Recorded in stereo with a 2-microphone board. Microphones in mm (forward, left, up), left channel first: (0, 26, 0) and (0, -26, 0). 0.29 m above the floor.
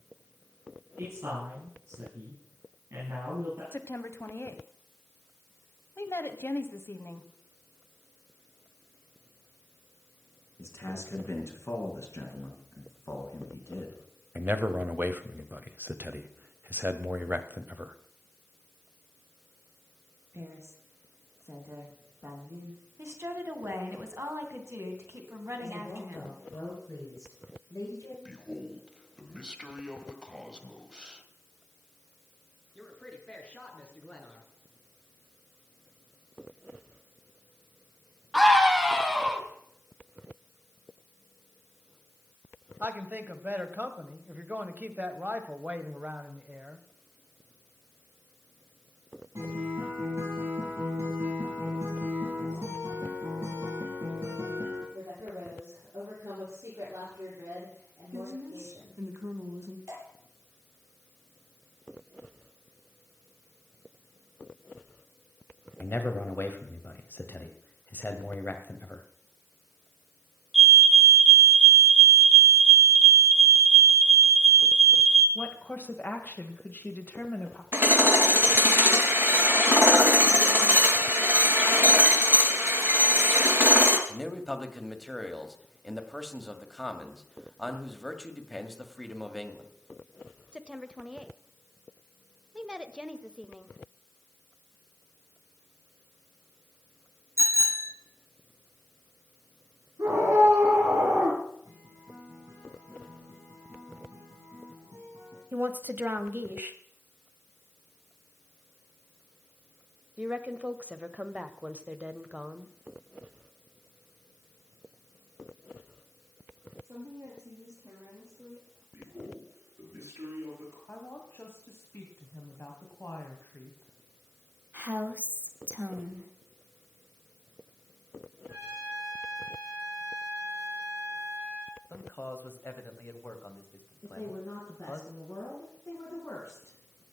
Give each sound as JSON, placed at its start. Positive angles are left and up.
{"t": 1.0, "sound": "a man speaking", "side_deg": -55, "distance_m": 7.5}
{"t": 3.7, "sound": "a woman speaking", "side_deg": 50, "distance_m": 1.5}
{"t": 10.6, "sound": "a man speaking", "side_deg": 55, "distance_m": 3.5}
{"t": 14.3, "sound": "a man speaking", "side_deg": -40, "distance_m": 1.2}
{"t": 20.3, "sound": "a woman speaking", "side_deg": -55, "distance_m": 3.0}
{"t": 23.0, "sound": "a woman speaking", "side_deg": -55, "distance_m": 2.5}
{"t": 25.6, "sound": "a woman speaking", "side_deg": 70, "distance_m": 6.5}
{"t": 28.2, "sound": "a man speaking", "side_deg": -15, "distance_m": 1.9}
{"t": 32.8, "sound": "a man speaking", "side_deg": 20, "distance_m": 4.0}
{"t": 38.3, "sound": "a scream", "side_deg": -10, "distance_m": 3.0}
{"t": 42.8, "sound": "a man speaking", "side_deg": -30, "distance_m": 1.5}
{"t": 49.4, "sound": "a guitar", "side_deg": -75, "distance_m": 7.5}
{"t": 54.9, "sound": "a woman speaking", "side_deg": -70, "distance_m": 8.5}
{"t": 58.1, "sound": "a woman speaking", "side_deg": -55, "distance_m": 2.5}
{"t": 59.9, "sound": "dripping", "side_deg": -65, "distance_m": 8.5}
{"t": 65.8, "sound": "a man speaking", "side_deg": 35, "distance_m": 1.3}
{"t": 70.5, "sound": "a fire alarm", "side_deg": 0, "distance_m": 3.0}
{"t": 75.3, "sound": "a woman speaking", "side_deg": 35, "distance_m": 1.5}
{"t": 77.7, "sound": "hammering", "side_deg": -45, "distance_m": 2.0}
{"t": 84.1, "sound": "a man speaking", "side_deg": 5, "distance_m": 1.7}
{"t": 90.5, "sound": "a woman speaking", "side_deg": -20, "distance_m": 0.9}
{"t": 97.4, "sound": "a bicycle bell", "side_deg": 55, "distance_m": 2.5}
{"t": 100.0, "sound": "a scream", "side_deg": -75, "distance_m": 5.0}
{"t": 101.7, "sound": "a guitar", "side_deg": -60, "distance_m": 9.0}
{"t": 105.5, "sound": "a woman speaking", "side_deg": -40, "distance_m": 1.2}
{"t": 110.2, "sound": "a woman speaking", "side_deg": -25, "distance_m": 0.9}
{"t": 116.8, "sound": "a woman speaking", "side_deg": -70, "distance_m": 6.5}
{"t": 118.9, "sound": "a man speaking", "side_deg": -65, "distance_m": 6.0}
{"t": 120.9, "sound": "a woman speaking", "side_deg": 45, "distance_m": 1.9}
{"t": 124.7, "sound": "a woman speaking", "side_deg": -35, "distance_m": 1.4}
{"t": 128.5, "sound": "a trumpet", "side_deg": -70, "distance_m": 7.5}
{"t": 131.9, "sound": "a man speaking", "side_deg": 40, "distance_m": 1.6}
{"t": 134.0, "sound": "a woman speaking", "side_deg": 50, "distance_m": 4.0}